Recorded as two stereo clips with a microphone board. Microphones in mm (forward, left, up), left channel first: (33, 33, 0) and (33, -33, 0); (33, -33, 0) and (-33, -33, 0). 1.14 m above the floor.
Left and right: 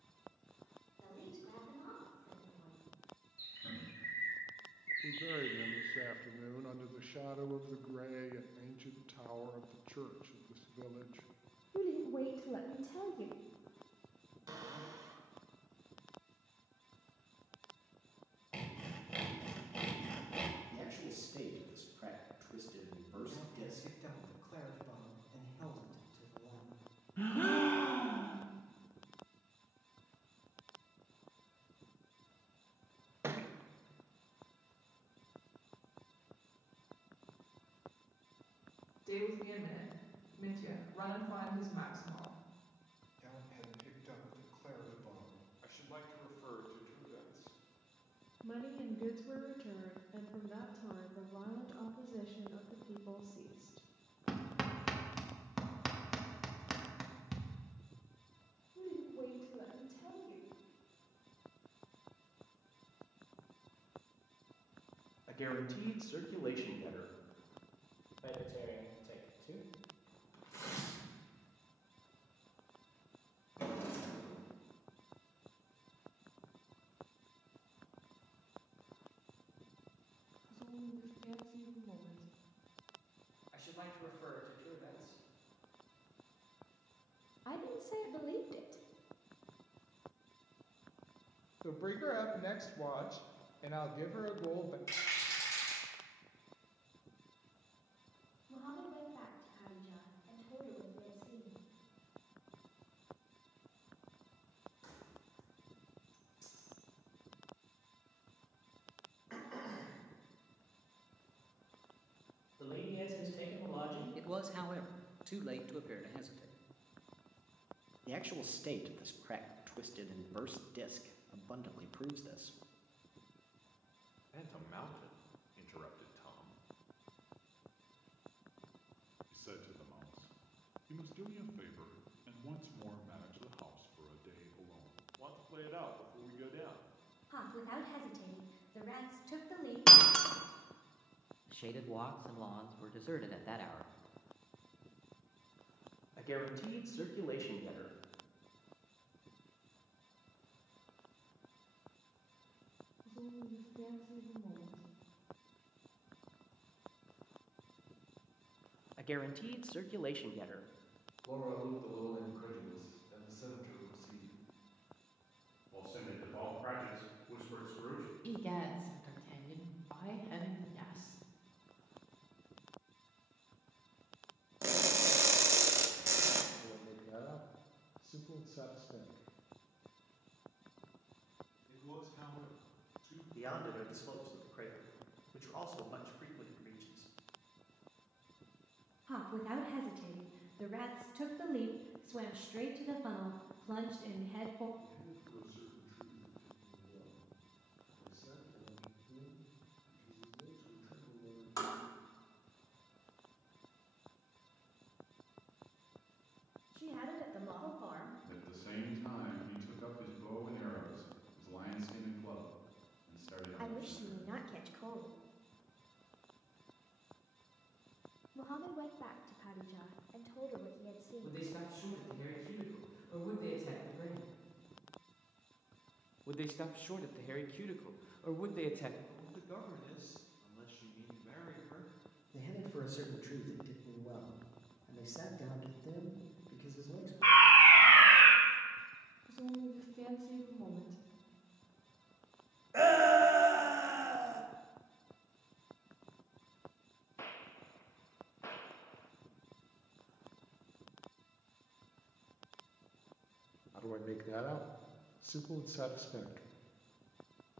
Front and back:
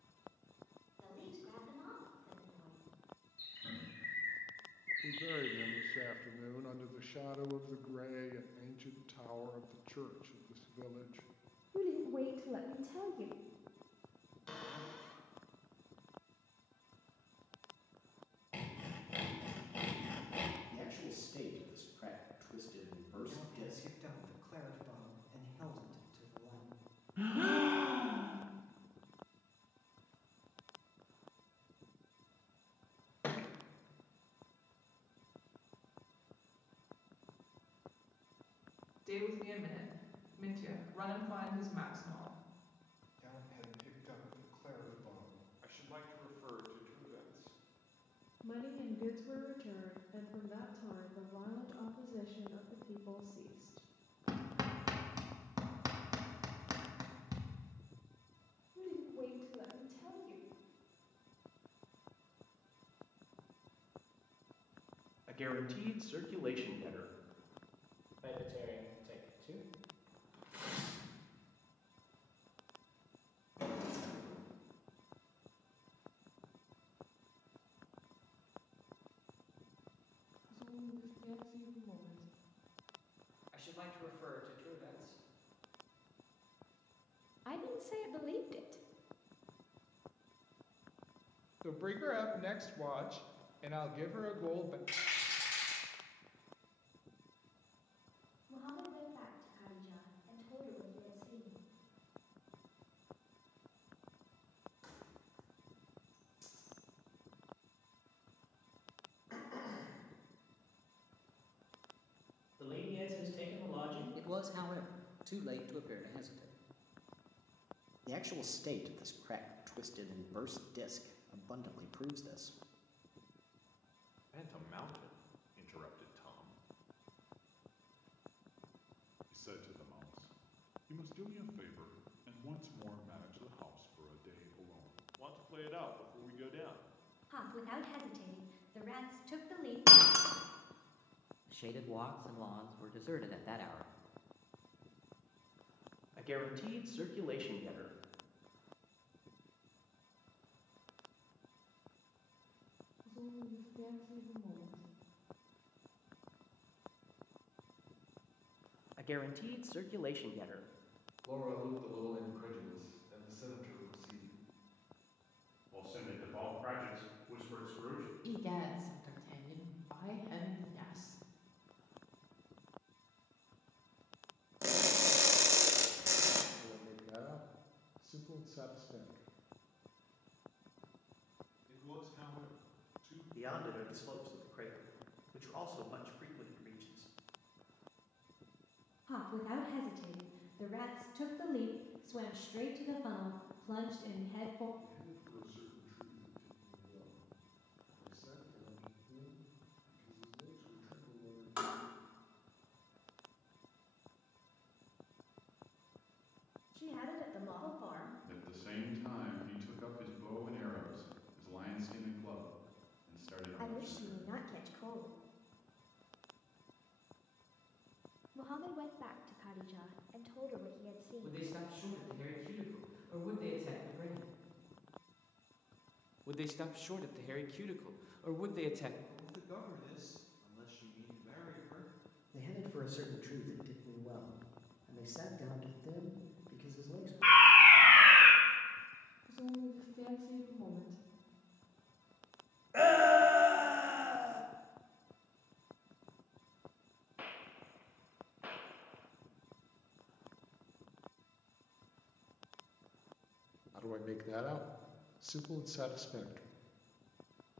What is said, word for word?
We buried him this afternoon under the shadow of the gray and ancient tower of the church of this village. You didn't wait to let me tell you. The actual state of this cracked, twisted, and burst Bob disc... picked up the claret bottle and held it to the lamp. Stay with me a minute. Mitya, run and find his Maximov. Alan had picked up the claret bottle. I should like to refer to two events. Money and goods were returned, and from that time the violent opposition of the people ceased. You didn't wait to let me tell you. A guaranteed circulation getter. Vegetarian, take two. I should like to refer to two events. I didn't say I believed it. So bring her up next watch, and I'll give her a gold... But Mohammed went back to Khadija and told her what he had seen. The lady has mistaken the lodging. It was, however, too late to appear to hesitate. The actual state of this cracked, twisted, and burst disc abundantly proves this. Phantom Mountain, interrupted Tom. He said to the mouse, "You must do me a favor and once more manage the house for a day alone." Want to play it out before we go down? Pop, without hesitating, the rats took the lead. The shaded walks and lawns were deserted at that hour. A guaranteed circulation getter. It was only the fancy of the moment. A guaranteed circulation getter. Laura looked a little incredulous, and the senator proceeded. "I'll send it to Bob Cratchit's," whispered Scrooge. "Egad," said D'Artagnan, "by heaven, yes." We'll make that up. Simple and satisfactory. It was, however, too... Beyond it are the slopes of the crater, which are also much frequented regions. Pop, without hesitating, the rats took the leap, swam straight to the funnel, plunged in head for... He headed for a certain tree that did him well. I sat down to him because his legs were trembling underneath. She had it at the model farm. At the same time, he took up his bow and arrows, his lion-skin and club, and started on I wish she may not catch cold. Mohammed went back to Khadija and told her what he had seen. Would they stop short at the hairy cuticle, or would they attack the brain? Would they stop short at the hairy cuticle, or would they attack... Go with the governess, unless you mean to marry her. They headed for a certain tree that did me well, and they sat down to him because his legs were... It was only the fancy of a moment. How do I make that out? Simple and satisfactory.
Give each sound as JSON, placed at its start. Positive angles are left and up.
{"t": 1.0, "sound": "a woman speaking", "azimuth_deg": 85, "distance_m": 4.0}
{"t": 3.4, "sound": "a bird", "azimuth_deg": 55, "distance_m": 2.5}
{"t": 5.0, "sound": "a man speaking", "azimuth_deg": -50, "distance_m": 0.6}
{"t": 11.7, "sound": "a woman speaking", "azimuth_deg": 120, "distance_m": 0.7}
{"t": 14.5, "sound": "a cupboard door", "azimuth_deg": -75, "distance_m": 1.0}
{"t": 18.5, "sound": "sawing", "azimuth_deg": 35, "distance_m": 1.0}
{"t": 20.7, "sound": "a man speaking", "azimuth_deg": -40, "distance_m": 1.8}
{"t": 23.3, "sound": "a man speaking", "azimuth_deg": 85, "distance_m": 2.5}
{"t": 27.2, "sound": "a gasp", "azimuth_deg": 135, "distance_m": 0.7}
{"t": 33.2, "sound": "a thud", "azimuth_deg": -50, "distance_m": 0.5}
{"t": 39.1, "sound": "a woman speaking", "azimuth_deg": 85, "distance_m": 2.5}
{"t": 43.2, "sound": "a man speaking", "azimuth_deg": 5, "distance_m": 2.0}
{"t": 45.6, "sound": "a man speaking", "azimuth_deg": 125, "distance_m": 1.5}
{"t": 48.4, "sound": "a woman speaking", "azimuth_deg": 5, "distance_m": 0.9}
{"t": 54.3, "sound": "hammering", "azimuth_deg": 180, "distance_m": 0.8}
{"t": 58.8, "sound": "a woman speaking", "azimuth_deg": 90, "distance_m": 4.0}
{"t": 65.3, "sound": "a woman speaking", "azimuth_deg": 105, "distance_m": 1.2}
{"t": 68.2, "sound": "tearing paper", "azimuth_deg": 115, "distance_m": 1.5}
{"t": 73.6, "sound": "a drawer", "azimuth_deg": 40, "distance_m": 1.7}
{"t": 80.5, "sound": "a woman speaking", "azimuth_deg": 10, "distance_m": 1.2}
{"t": 83.5, "sound": "a man speaking", "azimuth_deg": 80, "distance_m": 3.5}
{"t": 87.5, "sound": "a woman speaking", "azimuth_deg": 85, "distance_m": 0.8}
{"t": 91.6, "sound": "a woman speaking", "azimuth_deg": 100, "distance_m": 0.8}
{"t": 94.9, "sound": "a rattle", "azimuth_deg": 55, "distance_m": 4.0}
{"t": 98.5, "sound": "a woman speaking", "azimuth_deg": 35, "distance_m": 2.5}
{"t": 104.8, "sound": "keys jangling", "azimuth_deg": 95, "distance_m": 2.5}
{"t": 109.3, "sound": "throat clearing", "azimuth_deg": 10, "distance_m": 1.5}
{"t": 112.6, "sound": "a man speaking", "azimuth_deg": 60, "distance_m": 3.0}
{"t": 114.2, "sound": "a man speaking", "azimuth_deg": -165, "distance_m": 0.8}
{"t": 118.1, "sound": "a man speaking", "azimuth_deg": -150, "distance_m": 0.6}
{"t": 124.3, "sound": "a man speaking", "azimuth_deg": 45, "distance_m": 1.0}
{"t": 129.3, "sound": "a man speaking", "azimuth_deg": -135, "distance_m": 0.8}
{"t": 135.2, "sound": "a man speaking", "azimuth_deg": -100, "distance_m": 0.7}
{"t": 137.3, "sound": "a woman speaking", "azimuth_deg": 75, "distance_m": 1.3}
{"t": 139.9, "sound": "breaking glass", "azimuth_deg": 165, "distance_m": 0.7}
{"t": 141.5, "sound": "a man speaking", "azimuth_deg": 35, "distance_m": 0.7}
{"t": 146.2, "sound": "a woman speaking", "azimuth_deg": 105, "distance_m": 0.9}
{"t": 153.1, "sound": "a woman speaking", "azimuth_deg": 45, "distance_m": 1.3}
{"t": 159.0, "sound": "a woman speaking", "azimuth_deg": 25, "distance_m": 0.5}
{"t": 161.2, "sound": "a man speaking", "azimuth_deg": 100, "distance_m": 4.0}
{"t": 165.7, "sound": "a man speaking", "azimuth_deg": 85, "distance_m": 3.0}
{"t": 168.2, "sound": "a woman speaking", "azimuth_deg": 25, "distance_m": 1.5}
{"t": 174.6, "sound": "crushing", "azimuth_deg": -135, "distance_m": 0.7}
{"t": 176.5, "sound": "a man speaking", "azimuth_deg": 100, "distance_m": 0.7}
{"t": 181.7, "sound": "a man speaking", "azimuth_deg": 75, "distance_m": 3.0}
{"t": 183.3, "sound": "a man speaking", "azimuth_deg": 50, "distance_m": 1.5}
{"t": 189.1, "sound": "a woman speaking", "azimuth_deg": -20, "distance_m": 1.0}
{"t": 194.8, "sound": "a man speaking", "azimuth_deg": 55, "distance_m": 4.0}
{"t": 201.6, "sound": "tapping", "azimuth_deg": 105, "distance_m": 3.0}
{"t": 206.7, "sound": "a woman speaking", "azimuth_deg": -25, "distance_m": 1.2}
{"t": 208.2, "sound": "a man speaking", "azimuth_deg": 80, "distance_m": 2.5}
{"t": 213.6, "sound": "a woman speaking", "azimuth_deg": -15, "distance_m": 1.1}
{"t": 218.3, "sound": "a woman speaking", "azimuth_deg": 110, "distance_m": 0.7}
{"t": 221.2, "sound": "a man speaking", "azimuth_deg": 110, "distance_m": 4.0}
{"t": 226.3, "sound": "a man speaking", "azimuth_deg": 90, "distance_m": 0.6}
{"t": 229.1, "sound": "a man speaking", "azimuth_deg": 30, "distance_m": 1.1}
{"t": 232.3, "sound": "a man speaking", "azimuth_deg": 50, "distance_m": 1.6}
{"t": 237.2, "sound": "a fire alarm", "azimuth_deg": 65, "distance_m": 4.5}
{"t": 239.3, "sound": "a woman speaking", "azimuth_deg": 0, "distance_m": 2.0}
{"t": 242.7, "sound": "a shout", "azimuth_deg": -125, "distance_m": 1.0}
{"t": 247.2, "sound": "a gunshot", "azimuth_deg": 125, "distance_m": 0.5}
{"t": 253.7, "sound": "a man speaking", "azimuth_deg": 95, "distance_m": 0.7}